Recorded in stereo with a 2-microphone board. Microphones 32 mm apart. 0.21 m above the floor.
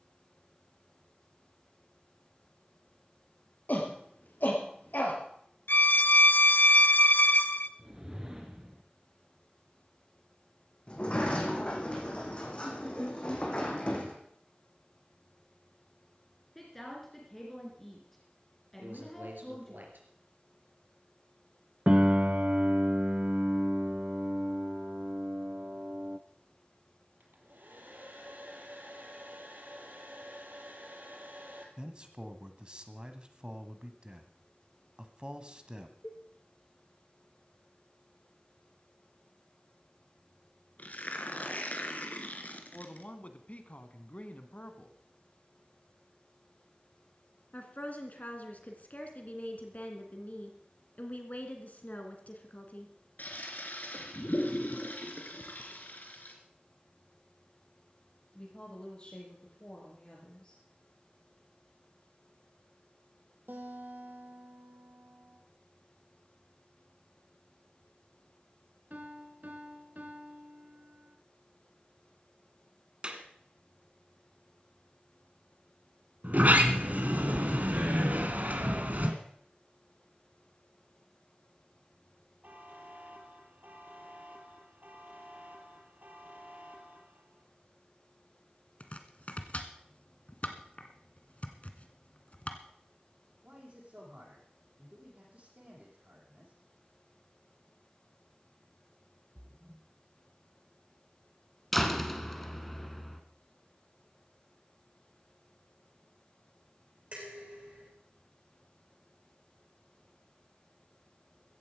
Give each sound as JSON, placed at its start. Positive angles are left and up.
{"t": 3.7, "sound": "a shout", "side_deg": 60, "distance_m": 4.5}
{"t": 5.7, "sound": "a violin", "side_deg": 80, "distance_m": 0.7}
{"t": 7.8, "sound": "a whoosh", "side_deg": -20, "distance_m": 2.5}
{"t": 10.9, "sound": "a sliding door", "side_deg": 35, "distance_m": 4.0}
{"t": 16.6, "sound": "a woman speaking", "side_deg": 10, "distance_m": 3.0}
{"t": 18.8, "sound": "a man speaking", "side_deg": -70, "distance_m": 4.0}
{"t": 21.9, "sound": "a piano", "side_deg": -35, "distance_m": 0.6}
{"t": 27.2, "sound": "a hair dryer", "side_deg": -65, "distance_m": 2.5}
{"t": 31.8, "sound": "a man speaking", "side_deg": -30, "distance_m": 1.6}
{"t": 36.0, "sound": "a cowbell", "side_deg": 70, "distance_m": 2.0}
{"t": 40.8, "sound": "tearing paper", "side_deg": 55, "distance_m": 1.7}
{"t": 42.7, "sound": "a man speaking", "side_deg": 45, "distance_m": 1.6}
{"t": 47.5, "sound": "a woman speaking", "side_deg": 50, "distance_m": 2.5}
{"t": 53.2, "sound": "a toilet flushing", "side_deg": 60, "distance_m": 2.0}
{"t": 58.3, "sound": "a woman speaking", "side_deg": 30, "distance_m": 6.5}
{"t": 63.5, "sound": "a guitar", "side_deg": -80, "distance_m": 3.5}
{"t": 68.9, "sound": "a piano", "side_deg": -60, "distance_m": 2.5}
{"t": 73.0, "sound": "a clap", "side_deg": -30, "distance_m": 1.7}
{"t": 76.2, "sound": "a sliding door", "side_deg": -55, "distance_m": 1.8}
{"t": 82.4, "sound": "a buzzer", "side_deg": -55, "distance_m": 2.5}
{"t": 88.8, "sound": "chopping", "side_deg": 45, "distance_m": 1.4}
{"t": 93.4, "sound": "a man speaking", "side_deg": -45, "distance_m": 8.0}
{"t": 99.3, "sound": "a splash", "side_deg": -35, "distance_m": 1.6}
{"t": 101.7, "sound": "a door slam", "side_deg": 5, "distance_m": 1.5}
{"t": 107.1, "sound": "dishes clattering", "side_deg": -40, "distance_m": 9.0}